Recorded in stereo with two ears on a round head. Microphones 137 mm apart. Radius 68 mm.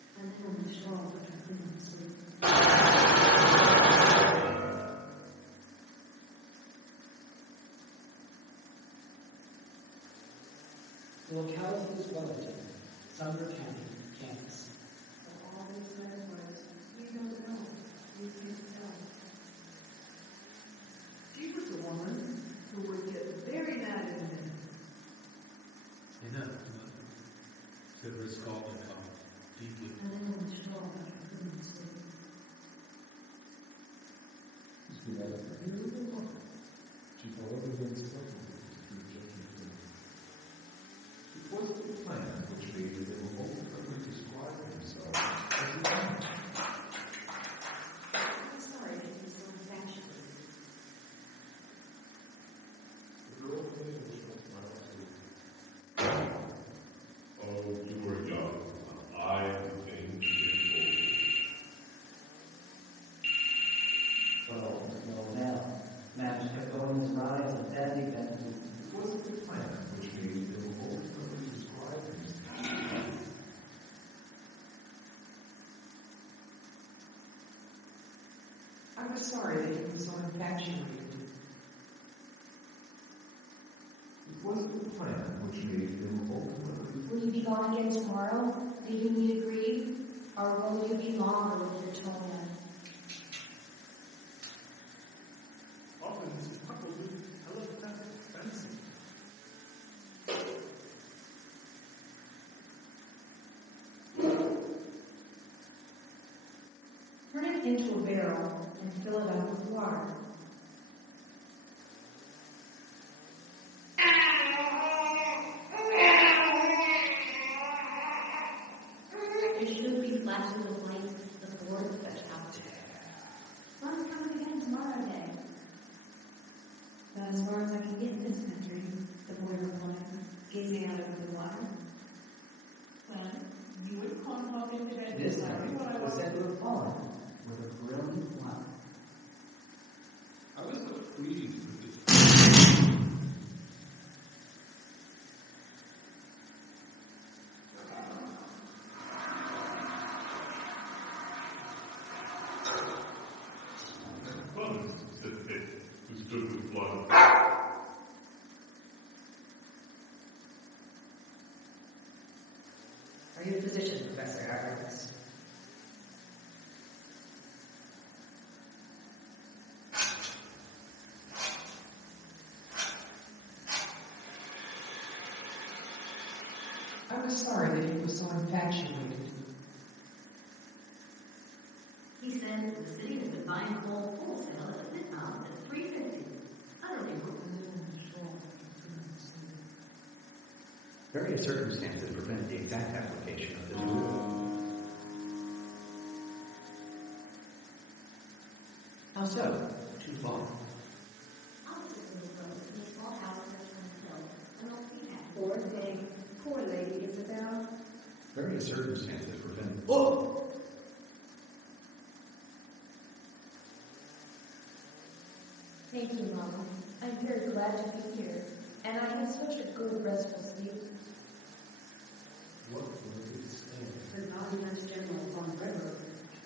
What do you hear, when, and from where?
0.1 s a woman speaking: 10° left (ahead or behind), 0.7 m
2.4 s crushing: 40° right (ahead or behind), 1.5 m
4.3 s a piano: 45° right (ahead or behind), 1.8 m
11.3 s a man speaking: 70° right (ahead or behind), 1.6 m
15.2 s a woman speaking: 65° right (ahead or behind), 1.8 m
21.3 s a woman speaking: 60° left (ahead or behind), 0.7 m
26.2 s a man speaking: 30° left (ahead or behind), 0.7 m
30.0 s a woman speaking: 60° right (ahead or behind), 1.0 m
34.9 s a man speaking: 30° left (ahead or behind), 1.0 m
41.3 s a man speaking: 30° left (ahead or behind), 0.8 m
45.1 s running footsteps: 20° right (ahead or behind), 1.5 m; by 48.3 s 55° right (ahead or behind), 2.5 m
48.4 s a woman speaking: 40° right (ahead or behind), 1.3 m
53.3 s a man speaking: 65° right (ahead or behind), 0.8 m
56.0 s a gunshot: 75° right (ahead or behind), 1.2 m
57.4 s a man speaking: 60° right (ahead or behind), 1.2 m
60.2 s a phone ringing: 40° left (ahead or behind), 0.6 m
64.5 s a man speaking: 85° right, 1.6 m
68.8 s a man speaking: 60° right (ahead or behind), 1.4 m
72.4 s a drawer: 20° left (ahead or behind), 1.3 m
79.0 s a woman speaking: 35° right (ahead or behind), 1.1 m
84.3 s a man speaking: 30° right (ahead or behind), 1.3 m
87.0 s a woman speaking: 30° right (ahead or behind), 1.2 m
92.8 s tearing paper: 70° right (ahead or behind), 0.6 m
96.0 s a man speaking: 20° left (ahead or behind), 0.6 m
100.3 s a snare drum: 60° right (ahead or behind), 1.2 m
104.1 s a whoosh: 75° right (ahead or behind), 1.5 m
107.3 s a woman speaking: 35° right (ahead or behind), 0.9 m
114.0 s a baby crying: 45° right (ahead or behind), 1.5 m
119.5 s a woman speaking: 40° right (ahead or behind), 0.9 m
122.5 s whispering: 60° right (ahead or behind), 1.9 m
123.8 s a woman speaking: 35° right (ahead or behind), 1.5 m
127.1 s a woman speaking: 60° right (ahead or behind), 1.3 m
133.1 s a woman speaking: 15° right (ahead or behind), 0.9 m
135.1 s a man speaking: 55° right (ahead or behind), 1.9 m
140.6 s a man speaking: 70° right (ahead or behind), 1.4 m
142.1 s a drill: 5° left (ahead or behind), 0.8 m
147.7 s a toilet flushing: 80° right, 1.8 m
154.5 s a man speaking: 35° right (ahead or behind), 1.3 m
157.1 s a dog barking: 60° right (ahead or behind), 1.8 m
163.3 s a man speaking: 75° right (ahead or behind), 0.8 m
169.9 s scissors: 50° right (ahead or behind), 1.0 m
174.0 s a hair dryer: 70° right (ahead or behind), 1.2 m
177.1 s a woman speaking: 30° left (ahead or behind), 1.0 m
182.2 s a woman speaking: 85° right, 0.9 m
187.4 s a woman speaking: 65° right (ahead or behind), 1.8 m
191.1 s a man speaking: 5° left (ahead or behind), 0.6 m
193.7 s a piano: 60° right (ahead or behind), 1.6 m
199.2 s a man speaking: 55° left (ahead or behind), 0.7 m
201.7 s a woman speaking: 90° right, 0.9 m
205.3 s a woman speaking: 15° right (ahead or behind), 0.6 m
208.3 s a man speaking: 45° right (ahead or behind), 0.6 m
209.9 s a shout: 65° right (ahead or behind), 1.5 m
215.9 s a woman speaking: 60° left (ahead or behind), 0.6 m
222.6 s a man speaking: 35° right (ahead or behind), 1.2 m
224.1 s a woman speaking: 80° right, 1.9 m